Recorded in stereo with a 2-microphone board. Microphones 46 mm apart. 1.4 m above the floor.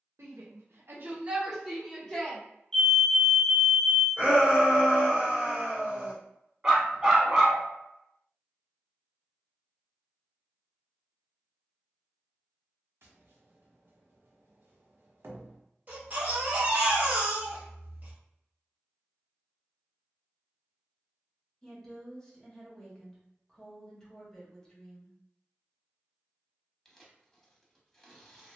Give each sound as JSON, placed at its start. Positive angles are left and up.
{"t": 0.2, "sound": "a shout", "side_deg": -75, "distance_m": 1.1}
{"t": 2.7, "sound": "a fire alarm", "side_deg": 15, "distance_m": 0.9}
{"t": 4.2, "sound": "a shout", "side_deg": -25, "distance_m": 1.8}
{"t": 6.6, "sound": "a dog barking", "side_deg": -15, "distance_m": 1.1}
{"t": 13.0, "sound": "tapping", "side_deg": -65, "distance_m": 1.1}
{"t": 15.9, "sound": "a baby crying", "side_deg": -35, "distance_m": 1.0}
{"t": 21.6, "sound": "a woman speaking", "side_deg": 10, "distance_m": 1.5}
{"t": 26.9, "sound": "tearing paper", "side_deg": 5, "distance_m": 0.9}